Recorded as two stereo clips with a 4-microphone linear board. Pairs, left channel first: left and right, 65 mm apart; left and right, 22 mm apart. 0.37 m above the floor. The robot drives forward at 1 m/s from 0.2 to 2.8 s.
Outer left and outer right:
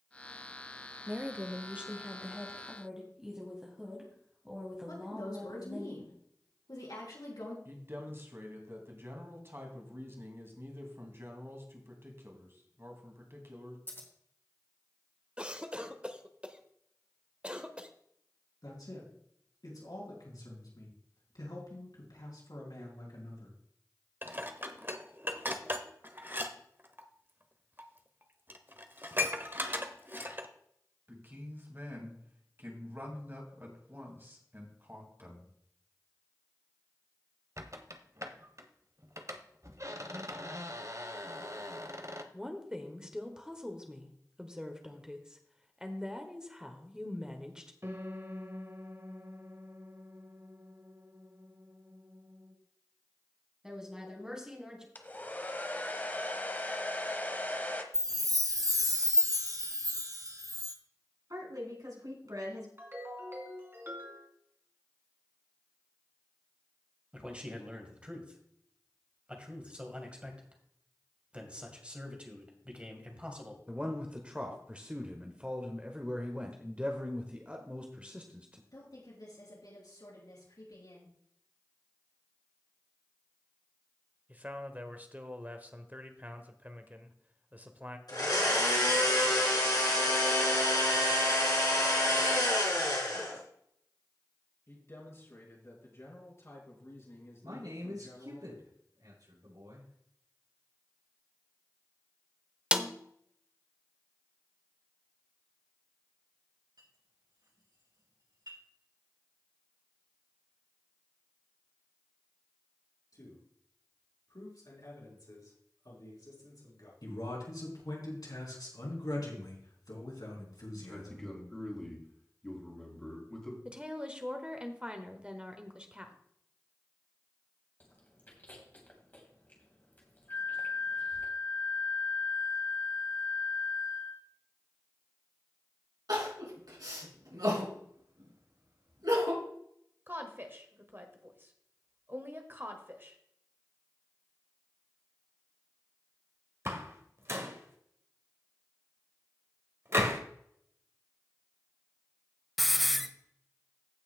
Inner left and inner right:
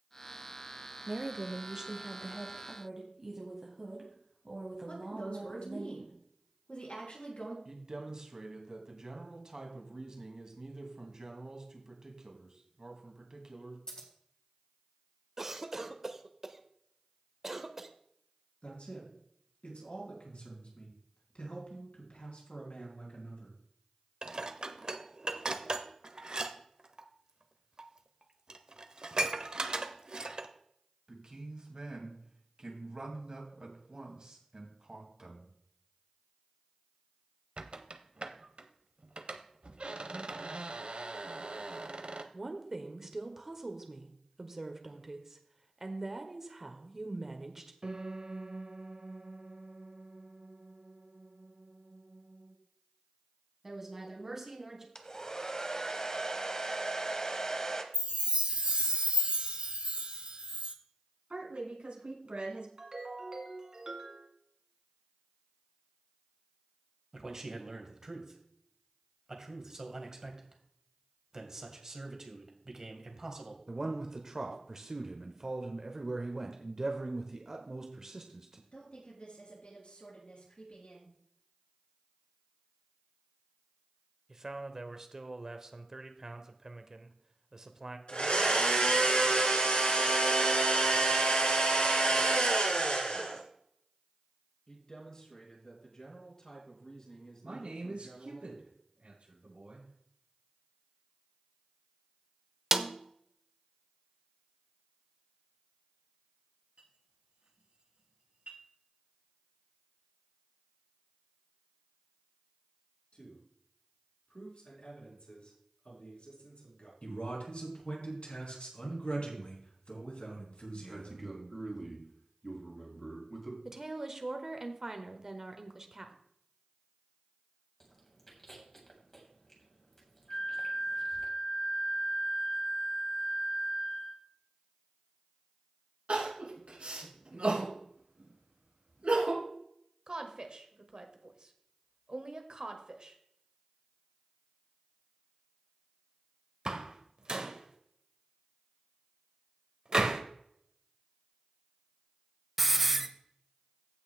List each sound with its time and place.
1.1 s a woman speaking: 25° right (ahead or behind), 0.9 m; by 5.9 s 10° right (ahead or behind), 1.9 m
4.9 s a woman speaking: 75° left (ahead or behind), 4 m
7.7 s a man speaking: 35° right (ahead or behind), 2 m
13.9 s scissors: 35° left (ahead or behind), 2 m
15.4 s a cough: 15° right (ahead or behind), 0.9 m
18.6 s a man speaking: 70° left (ahead or behind), 4 m
24.2 s dishes clattering: 30° right (ahead or behind), 0.8 m
31.1 s a man speaking: 35° right (ahead or behind), 2.5 m
37.6 s a squeak: 50° right (ahead or behind), 0.8 m
42.3 s a woman speaking: 10° right (ahead or behind), 1.3 m
47.8 s a piano: 40° right (ahead or behind), 1.1 m
53.6 s a woman speaking: 10° right (ahead or behind), 2.5 m
55.0 s a hair dryer: 30° left (ahead or behind), 1.0 m
57.9 s a chime: 55° right (ahead or behind), 0.8 m
61.3 s a woman speaking: 65° right (ahead or behind), 3 m
62.8 s a ringtone: 35° right (ahead or behind), 2.5 m
67.1 s a man speaking: 20° right (ahead or behind), 2 m
73.7 s a man speaking: 20° right (ahead or behind), 1.0 m
78.7 s a woman speaking: 75° left (ahead or behind), 5 m
84.3 s a man speaking: 25° right (ahead or behind), 1.0 m
88.1 s a blender: 80° left, 3 m
94.7 s a man speaking: 40° left (ahead or behind), 4 m
97.4 s a man speaking: 80° right, 5.5 m
102.7 s a snare drum: 15° right (ahead or behind), 0.7 m
106.8 s a clink: 75° right (ahead or behind), 5.5 m
113.1 s a man speaking: 70° left (ahead or behind), 4.5 m
117.0 s a man speaking: 75° left (ahead or behind), 3.5 m
120.8 s a man speaking: 5° left (ahead or behind), 3.5 m
123.7 s a woman speaking: 15° right (ahead or behind), 1.1 m
127.8 s chewing: 25° left (ahead or behind), 2.5 m
130.3 s a flute: 40° left (ahead or behind), 3 m
136.1 s crying: 75° right (ahead or behind), 4 m
140.1 s a woman speaking: 35° right (ahead or behind), 1.3 m
146.7 s a door slam: 40° right (ahead or behind), 1.1 m
152.6 s a hiss: centre (ahead or behind), 0.7 m